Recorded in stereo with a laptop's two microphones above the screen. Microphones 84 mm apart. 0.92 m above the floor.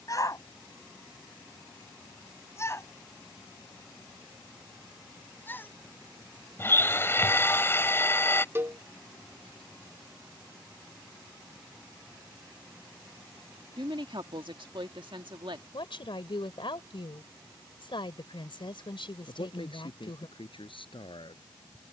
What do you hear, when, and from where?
0.1 s a shout: 40° left (ahead or behind); by 5.7 s 20° left (ahead or behind)
6.6 s a blender: 30° left (ahead or behind)
8.6 s a cowbell: 30° right (ahead or behind)
13.8 s a woman speaking: 70° right (ahead or behind)
15.7 s a woman speaking: 75° left (ahead or behind)
19.3 s a man speaking: 80° left